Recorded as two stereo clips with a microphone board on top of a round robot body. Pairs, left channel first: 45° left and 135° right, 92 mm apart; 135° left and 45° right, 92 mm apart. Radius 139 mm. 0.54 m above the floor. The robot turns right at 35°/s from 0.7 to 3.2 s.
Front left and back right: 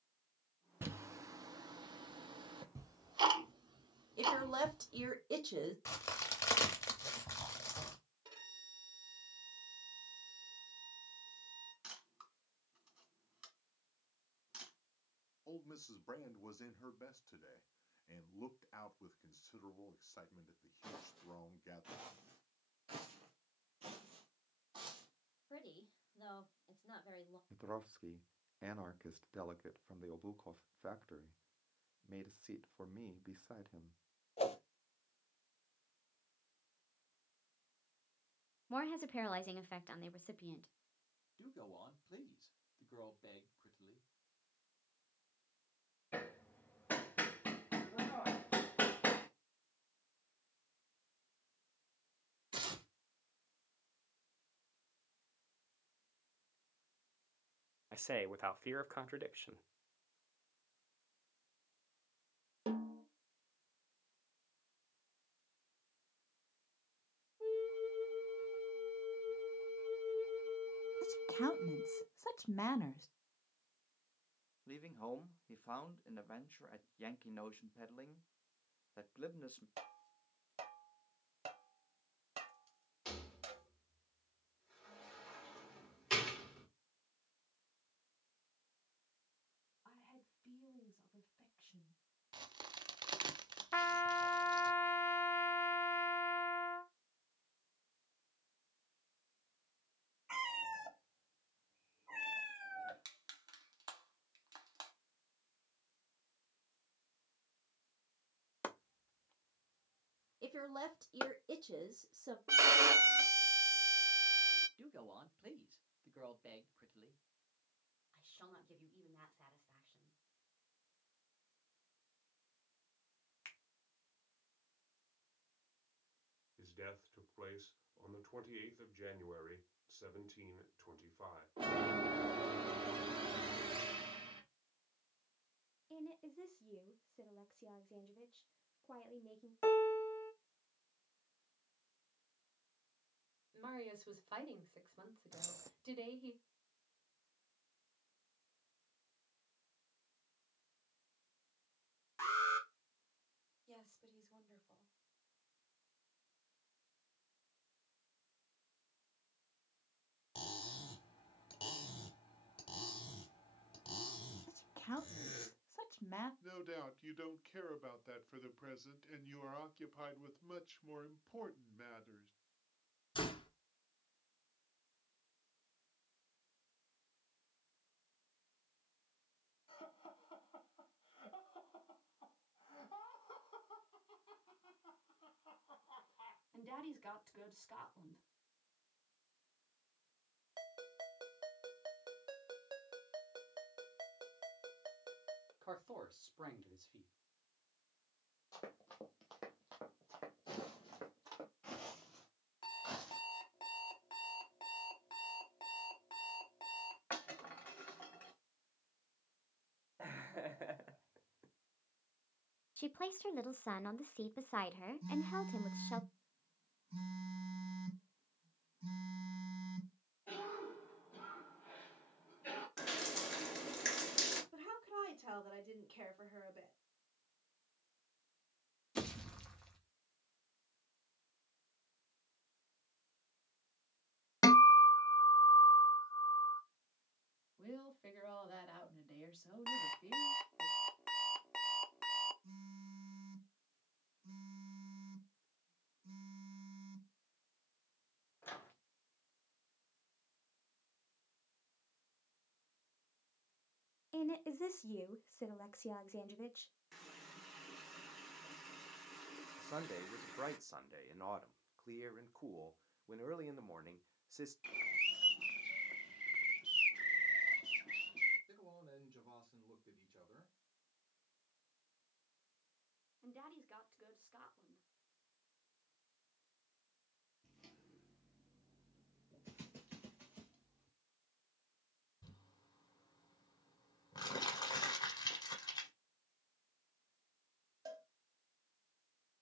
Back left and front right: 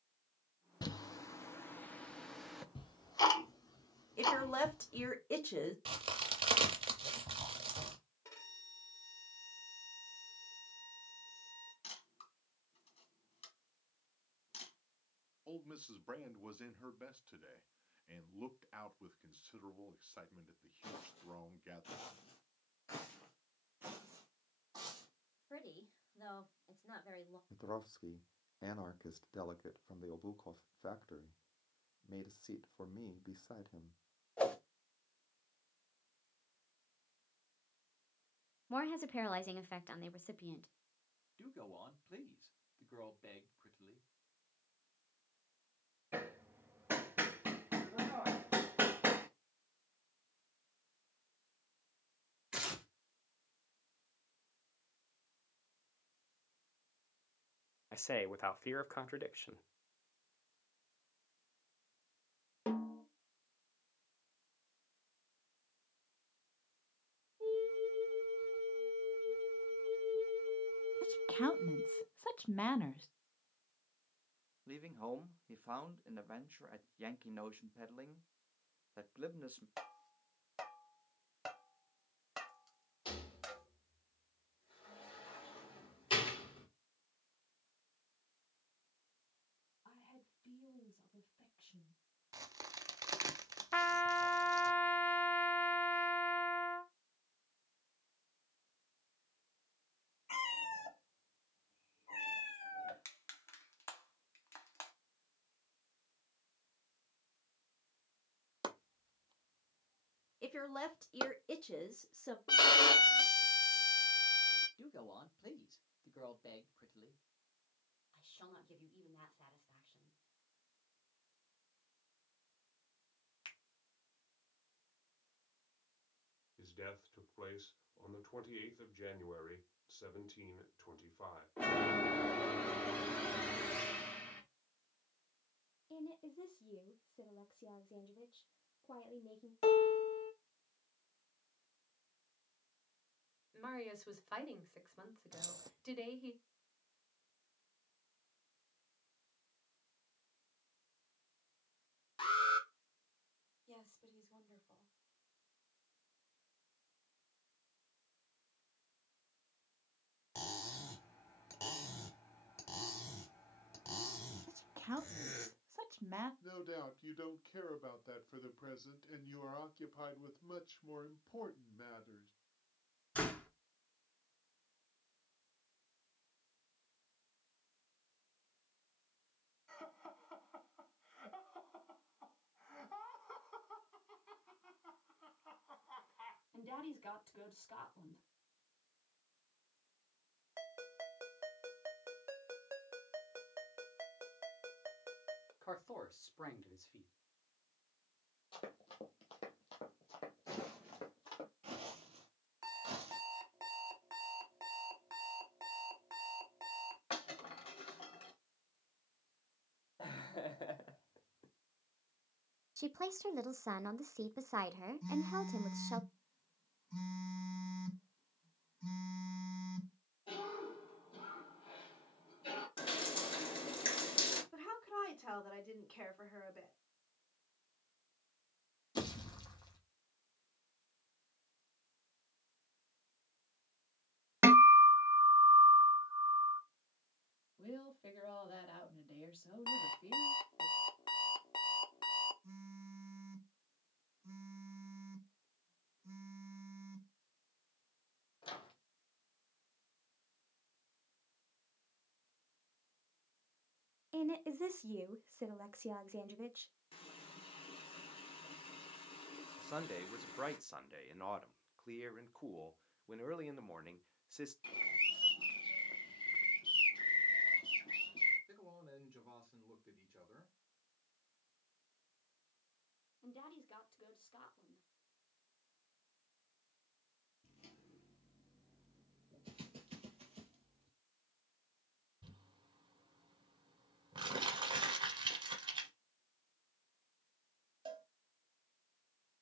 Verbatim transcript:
If your left ear itches, Old Missus Brand was in her best today, and looked out with considerable excitement at the huge throng gathered. Pretty, though it's not very long. Drovsky, anarchist delegate from the Obukov factory, made a seat for me beside him. More has a paralyzing effect on the recipient. Do go on, please, the girl begged prettily. I say without fear of contradiction. Such countenance, such manners. Leaving home, he found an adventure at Yankee Notion peddling that glibness I had feelings of affection. If your left ear itches, so... Do go on, please, the girl begged prettily. I shall not give you even that satisfaction. His death took place on the twenty-eighth of January, seventeen twenty-five. And is this you? Said Alexey Alexandrovich, quietly making... Marius was fighting six months ago. Today he... Yes, but he's wonderful. Such countenance, such math. No doubt you don't care about that for the present, and you are occupied with much more important matters. And Daddy's got to go to Scotland. Carthoris sprang to his feet. She placed her little son on the seat beside her and held him with shelter. But how could I tell that I didn't care for her a bit? We'll figure all that out in a day or so, never fear. And is this you? Said Alexey Alexandrovich. Sunday was a bright Sunday in autumn, clear and cool, when early in the morning, Sis... Piccolo and Javasin looked at each other. And Daddy's got to go to Scotland.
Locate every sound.
0.8 s crumpling: 165° left, 0.9 m; by 2.6 s 130° right, 0.9 m
2.8 s ticking: 170° left, 0.8 m; by 5.1 s 175° right, 0.8 m
4.2 s a woman speaking: 165° right, 1.8 m
5.8 s a crack: 20° right, 0.6 m
8.2 s a violin: 170° right, 2 m
11.8 s a camera shutter: 145° left, 2.5 m
15.5 s a man speaking: 25° left, 1.0 m
20.8 s footsteps: 130° left, 1.5 m; by 25.1 s 90° right, 1.6 m
25.5 s a woman speaking: 85° left, 1.5 m
27.5 s a man speaking: 150° left, 0.9 m
34.4 s a whoosh: 55° left, 0.9 m
38.7 s a woman speaking: 95° left, 0.8 m
41.4 s a man speaking: 75° left, 1.6 m
46.1 s hammering: 5° right, 0.9 m
52.5 s tearing paper: 125° right, 1.7 m
57.9 s a man speaking: 175° left, 0.7 m
62.7 s a snare drum: 150° right, 1.7 m
67.4 s a flute: 55° right, 1.2 m
71.0 s a woman speaking: 75° left, 0.7 m
74.7 s a man speaking: straight ahead, 0.9 m
79.8 s tapping: 130° right, 0.6 m
83.0 s a rattle: 130° left, 2.5 m
89.8 s a woman speaking: 120° left, 2.5 m
92.3 s a crack: 95° right, 0.6 m
93.7 s a trumpet: 85° left, 0.6 m
100.3 s a cat meowing: 140° left, 0.7 m
102.9 s crushing: 170° right, 1.6 m
108.6 s chopping: 25° right, 0.8 m
110.4 s a woman speaking: 145° right, 1.2 m
112.5 s a violin: 170° left, 0.7 m
114.8 s a man speaking: 155° left, 1.5 m
118.1 s a woman speaking: 145° left, 2.5 m
123.5 s a finger snap: 110° left, 1.5 m
126.6 s a man speaking: 175° left, 2.5 m
131.6 s a chime: 150° right, 2.5 m
135.9 s a woman speaking: 125° left, 1.0 m
139.6 s a piano: 115° left, 0.6 m
143.5 s a woman speaking: 130° right, 2 m
145.3 s keys jangling: 85° right, 0.6 m
152.2 s an alarm: 110° left, 2 m
153.7 s a woman speaking: 130° left, 3 m
160.3 s cutlery clinking: 75° left, 2.0 m
164.5 s a woman speaking: straight ahead, 1.0 m
166.4 s a man speaking: 140° left, 1.2 m
173.2 s a door slam: 65° left, 1.3 m
179.7 s laughter: 60° left, 2 m
186.5 s a woman speaking: 135° left, 3 m
190.6 s a ringtone: 105° right, 1.1 m
195.6 s a man speaking: 170° right, 1.8 m
198.5 s running footsteps: 100° left, 0.8 m; by 201.5 s 175° left, 1.9 m
200.5 s footsteps: 85° left, 0.5 m; by 203.2 s 45° right, 1.5 m
202.6 s an alarm clock: 10° left, 1.0 m
207.1 s breaking glass: 120° left, 2 m
210.0 s laughter: 160° left, 1.1 m
212.8 s a woman speaking: 15° right, 0.7 m
215.0 s a phone buzzing: 145° right, 2.5 m
220.3 s a cough: 115° left, 2.5 m
222.8 s dripping: 130° left, 2.5 m
224.5 s a woman speaking: 140° right, 2.5 m
228.9 s a pop: 125° left, 1.6 m
234.4 s a guitar: 10° left, 0.6 m
237.6 s a woman speaking: 140° left, 3 m
239.7 s an alarm clock: 125° left, 0.6 m
242.4 s a phone buzzing: 110° right, 0.6 m
248.4 s a microwave: 115° left, 1.3 m
254.1 s a woman speaking: straight ahead, 1.0 m
256.9 s a running tap: 135° left, 1.5 m
259.6 s a man speaking: 120° right, 1.0 m
264.6 s a bird: 145° left, 1.8 m
268.5 s a man speaking: 125° right, 2.0 m
273.2 s a woman speaking: 150° left, 1.9 m
277.4 s footsteps: 130° left, 0.9 m; by 280.9 s 60° right, 1.4 m
282.2 s crumpling: 5° right, 0.9 m
287.9 s a cowbell: 80° right, 0.7 m